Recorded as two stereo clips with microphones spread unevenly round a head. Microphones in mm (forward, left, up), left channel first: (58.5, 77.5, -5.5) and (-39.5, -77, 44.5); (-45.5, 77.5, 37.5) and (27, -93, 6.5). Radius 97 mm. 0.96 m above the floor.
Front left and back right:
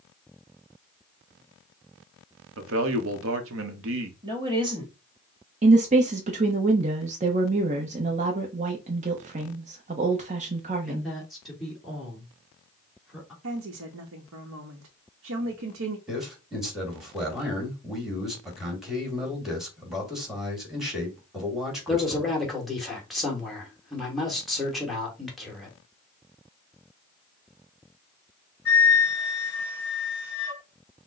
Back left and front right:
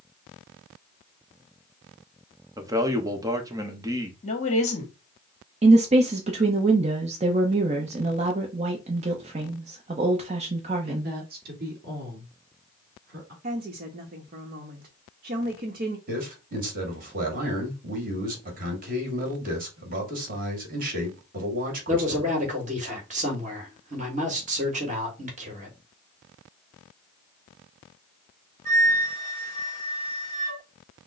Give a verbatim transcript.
A valuable document indeed. No, it isn't. In the spaces between the windows there were mirrors in elaborate white and gilt frames of old-fashioned carving. And that's to be all. For Pansy said nothing for a moment. She only continued. If, instead of a flat iron, we used a concave metal disc about the size and shape of a watch crystal. There was a radical defect somewhere, and I must search it out and cure it.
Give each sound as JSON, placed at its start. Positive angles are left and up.
{"t": 2.6, "sound": "a man speaking", "azimuth_deg": -130, "distance_m": 1.0}
{"t": 4.2, "sound": "a woman speaking", "azimuth_deg": 170, "distance_m": 1.5}
{"t": 5.6, "sound": "a woman speaking", "azimuth_deg": -70, "distance_m": 0.8}
{"t": 10.9, "sound": "a woman speaking", "azimuth_deg": -30, "distance_m": 2.5}
{"t": 13.4, "sound": "a woman speaking", "azimuth_deg": -110, "distance_m": 0.9}
{"t": 16.1, "sound": "a man speaking", "azimuth_deg": -30, "distance_m": 2.0}
{"t": 21.9, "sound": "a man speaking", "azimuth_deg": -25, "distance_m": 1.9}
{"t": 28.6, "sound": "a flute", "azimuth_deg": -20, "distance_m": 2.5}